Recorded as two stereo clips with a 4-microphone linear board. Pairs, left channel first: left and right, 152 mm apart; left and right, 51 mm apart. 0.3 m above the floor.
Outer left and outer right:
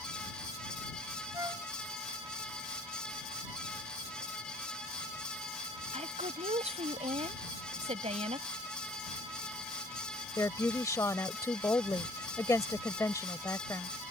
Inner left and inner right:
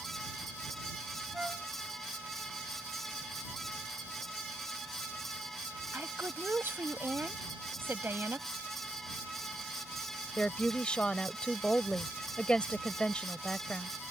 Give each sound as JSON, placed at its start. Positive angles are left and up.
{"t": 1.3, "sound": "a flute", "side_deg": -20}
{"t": 5.9, "sound": "a woman speaking", "side_deg": -45}
{"t": 10.4, "sound": "a woman speaking", "side_deg": 20}